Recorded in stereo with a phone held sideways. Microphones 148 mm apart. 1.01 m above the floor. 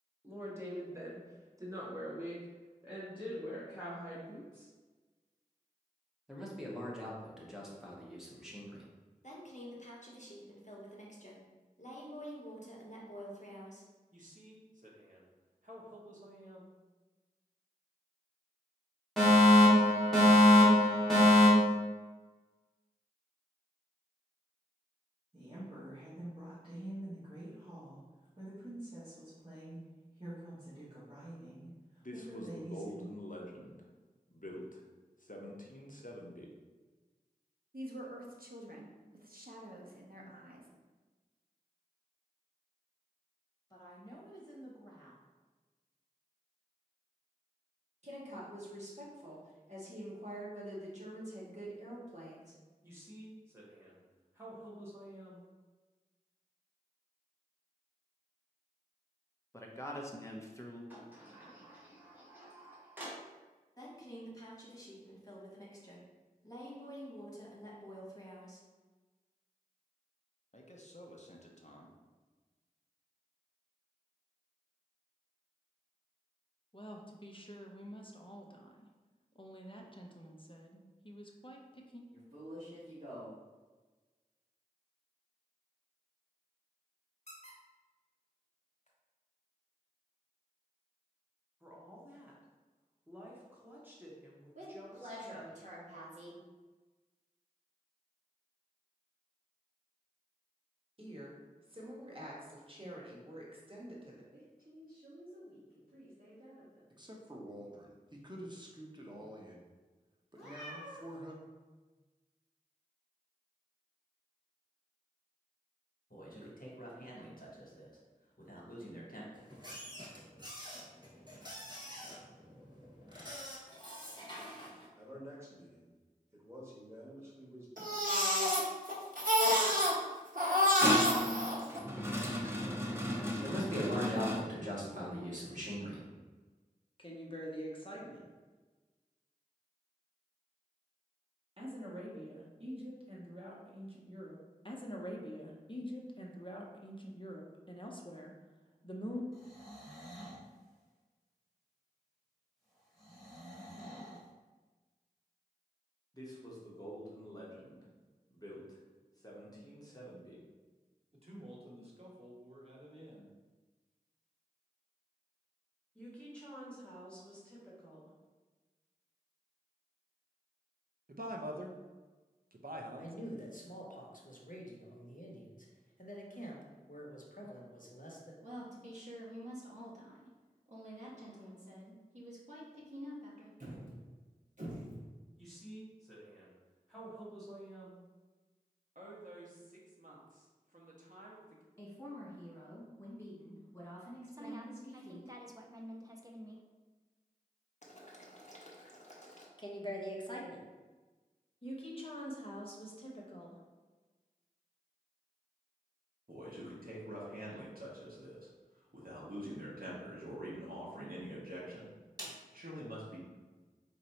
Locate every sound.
0.2 s a woman speaking: 15° right (ahead or behind), 1.3 m; by 4.7 s 5° right (ahead or behind), 2.5 m
6.3 s a man speaking: 5° right (ahead or behind), 1.0 m
9.2 s a woman speaking: 55° left (ahead or behind), 1.0 m
14.1 s a man speaking: 60° right (ahead or behind), 1.0 m
19.2 s a fire alarm: centre (ahead or behind), 1.5 m
25.3 s a woman speaking: 40° right (ahead or behind), 1.5 m
32.0 s a man speaking: 65° left (ahead or behind), 0.7 m
37.7 s a woman speaking: 80° right, 0.9 m
43.7 s a woman speaking: 25° left (ahead or behind), 0.9 m
48.0 s a woman speaking: 50° right (ahead or behind), 1.3 m
52.8 s a man speaking: 15° right (ahead or behind), 1.2 m
59.5 s a man speaking: 20° left (ahead or behind), 0.6 m
60.9 s a sliding door: 10° right (ahead or behind), 1.0 m
63.8 s a woman speaking: 25° left (ahead or behind), 1.3 m
70.5 s a man speaking: 55° left (ahead or behind), 0.6 m
76.7 s a woman speaking: 35° left (ahead or behind), 0.6 m
82.1 s a man speaking: 40° right (ahead or behind), 1.9 m
87.3 s a squeak: 50° left (ahead or behind), 1.1 m
91.6 s a woman speaking: 10° right (ahead or behind), 0.8 m
94.5 s a woman speaking: 50° right (ahead or behind), 1.6 m
101.0 s a woman speaking: 40° right (ahead or behind), 1.1 m
104.3 s a woman speaking: 75° right (ahead or behind), 1.1 m
106.9 s a man speaking: 30° right (ahead or behind), 0.8 m
110.3 s a cat meowing: 5° right (ahead or behind), 1.6 m
116.1 s a man speaking: 75° left (ahead or behind), 1.2 m
119.3 s a squeak: 30° right (ahead or behind), 1.3 m
123.7 s dishes clattering: 30° left (ahead or behind), 0.9 m
125.0 s a man speaking: 15° right (ahead or behind), 0.9 m
127.8 s a baby crying: 65° right (ahead or behind), 1.0 m
130.8 s a rattle: 15° right (ahead or behind), 0.6 m
133.4 s a man speaking: 60° right (ahead or behind), 1.6 m
137.0 s a woman speaking: 35° left (ahead or behind), 0.8 m
141.6 s a woman speaking: 40° right (ahead or behind), 1.0 m
144.7 s a woman speaking: 35° left (ahead or behind), 0.6 m
149.3 s snoring: centre (ahead or behind), 1.5 m
156.1 s a man speaking: 25° left (ahead or behind), 1.0 m
161.1 s a man speaking: 40° right (ahead or behind), 1.1 m
165.9 s a woman speaking: 5° left (ahead or behind), 1.2 m
171.1 s a man speaking: 75° right (ahead or behind), 0.6 m
173.0 s a man speaking: 65° left (ahead or behind), 0.9 m
178.4 s a woman speaking: 50° right (ahead or behind), 1.3 m
183.6 s a thud: 60° right (ahead or behind), 1.1 m
185.4 s a man speaking: centre (ahead or behind), 1.7 m
188.9 s a woman speaking: 65° right (ahead or behind), 1.1 m
191.8 s a woman speaking: 20° left (ahead or behind), 1.5 m
194.3 s a woman speaking: 25° right (ahead or behind), 0.5 m
197.8 s boiling: 50° left (ahead or behind), 0.7 m
199.6 s a woman speaking: 30° left (ahead or behind), 0.8 m
201.6 s a woman speaking: 40° left (ahead or behind), 1.0 m
206.3 s a man speaking: 75° right (ahead or behind), 1.0 m
212.2 s a snare drum: 25° right (ahead or behind), 1.3 m